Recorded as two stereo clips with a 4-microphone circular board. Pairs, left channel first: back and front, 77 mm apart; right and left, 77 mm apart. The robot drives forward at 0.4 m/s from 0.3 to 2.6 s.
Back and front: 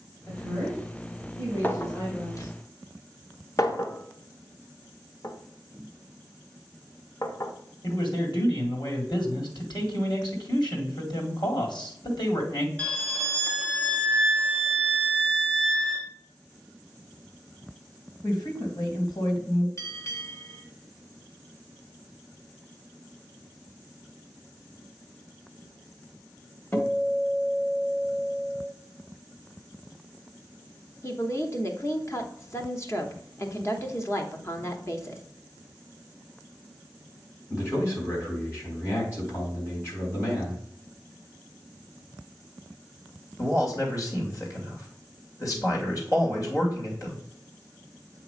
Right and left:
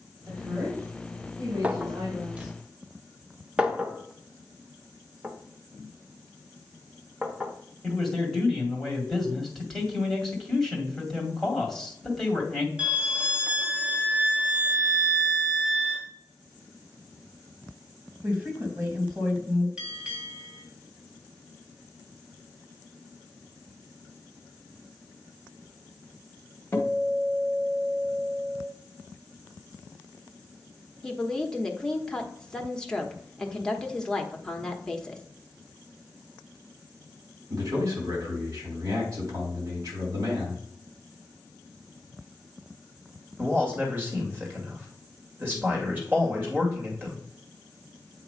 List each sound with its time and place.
0.3 s a woman speaking: 120° left, 2.0 m; by 2.5 s 140° left, 2.5 m
1.6 s a clink: 140° left, 0.6 m; by 7.5 s 160° left, 0.8 m
7.8 s a man speaking: 175° right, 2 m
12.8 s a violin: 135° left, 1.2 m
18.2 s a woman speaking: 155° left, 3 m
19.8 s a bell: 160° left, 1.7 m
26.7 s a guitar: 140° right, 1.6 m
31.0 s a woman speaking: 165° right, 1.0 m
37.5 s a man speaking: 130° left, 4 m
43.4 s a man speaking: 150° left, 2.5 m